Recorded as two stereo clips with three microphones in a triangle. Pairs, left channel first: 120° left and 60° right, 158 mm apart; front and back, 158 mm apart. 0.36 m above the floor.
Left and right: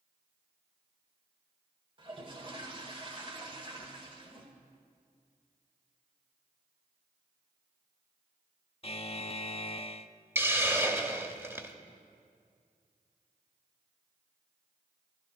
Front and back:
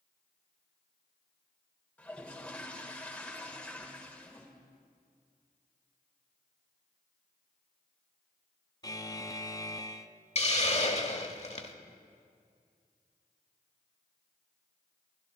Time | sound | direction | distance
2.0 | a toilet flushing | 75° right | 1.5 m
8.8 | a buzzer | 65° left | 0.5 m
10.3 | a hiss | 10° left | 1.0 m